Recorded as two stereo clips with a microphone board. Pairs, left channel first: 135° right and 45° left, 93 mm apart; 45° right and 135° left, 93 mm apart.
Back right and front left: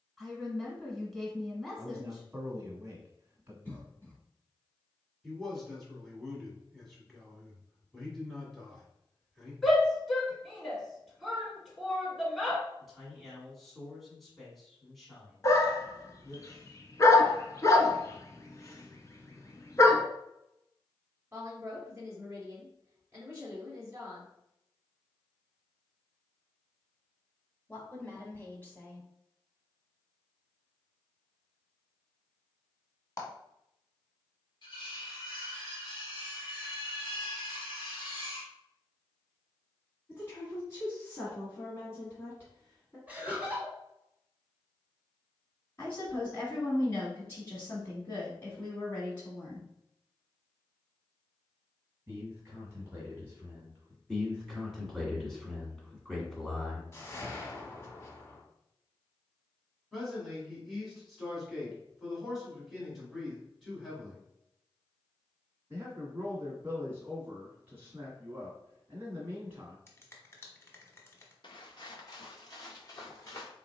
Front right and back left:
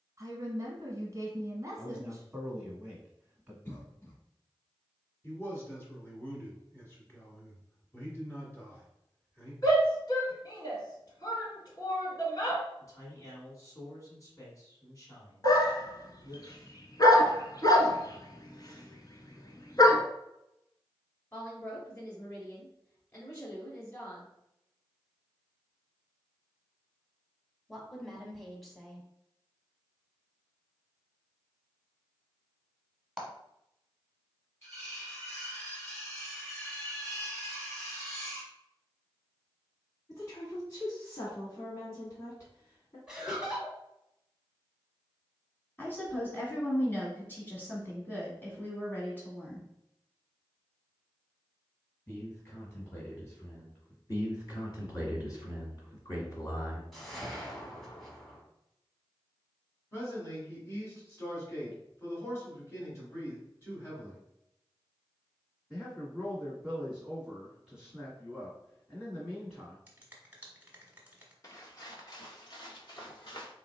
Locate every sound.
0.2 s a woman speaking: 135° left, 1.3 m
1.8 s a man speaking: 80° left, 1.0 m
3.6 s a cough: 85° right, 1.2 m
5.2 s a man speaking: 55° right, 1.5 m
9.6 s a shout: 45° right, 1.5 m
12.8 s a man speaking: 45° right, 1.3 m
15.4 s a dog barking: 85° right, 0.6 m
21.3 s a woman speaking: straight ahead, 1.1 m
27.7 s a woman speaking: 130° right, 1.0 m
33.2 s a clap: 145° right, 1.1 m
34.6 s cutlery clinking: 100° right, 2.0 m
40.1 s a woman speaking: 85° right, 1.6 m
43.1 s laughter: 70° left, 1.0 m
45.8 s a woman speaking: 95° right, 1.2 m
52.1 s a man speaking: straight ahead, 1.6 m
54.1 s a man speaking: 50° right, 1.8 m
56.9 s a whoosh: 130° right, 0.9 m
59.9 s a man speaking: 50° right, 1.8 m
65.7 s a man speaking: 60° left, 1.4 m
69.9 s a finger snap: 170° right, 1.0 m
71.4 s footsteps: 100° right, 1.0 m; by 73.5 s 80° right, 2.0 m